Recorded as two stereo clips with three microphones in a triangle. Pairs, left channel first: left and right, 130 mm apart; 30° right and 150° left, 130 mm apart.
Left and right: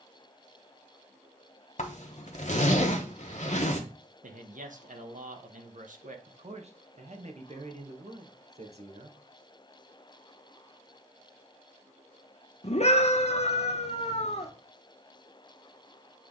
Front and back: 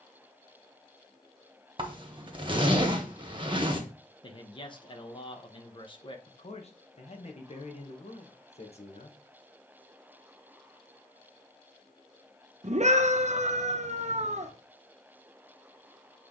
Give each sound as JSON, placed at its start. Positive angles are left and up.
{"t": 1.8, "sound": "a zipper", "azimuth_deg": 105, "distance_m": 1.1}
{"t": 4.2, "sound": "a man speaking", "azimuth_deg": -80, "distance_m": 1.2}
{"t": 6.3, "sound": "a man speaking", "azimuth_deg": -65, "distance_m": 1.3}
{"t": 12.6, "sound": "a scream", "azimuth_deg": 125, "distance_m": 0.8}